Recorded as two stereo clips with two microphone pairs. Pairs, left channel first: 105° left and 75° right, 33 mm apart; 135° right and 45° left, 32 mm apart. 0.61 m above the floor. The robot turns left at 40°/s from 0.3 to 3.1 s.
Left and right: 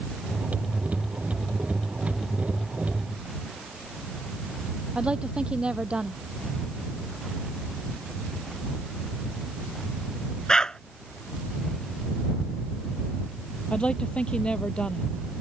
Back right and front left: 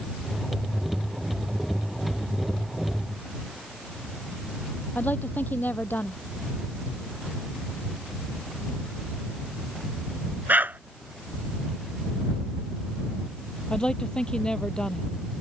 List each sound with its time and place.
5.0 s a woman speaking: 135° right
10.5 s a dog barking: 35° left
13.7 s a woman speaking: 165° left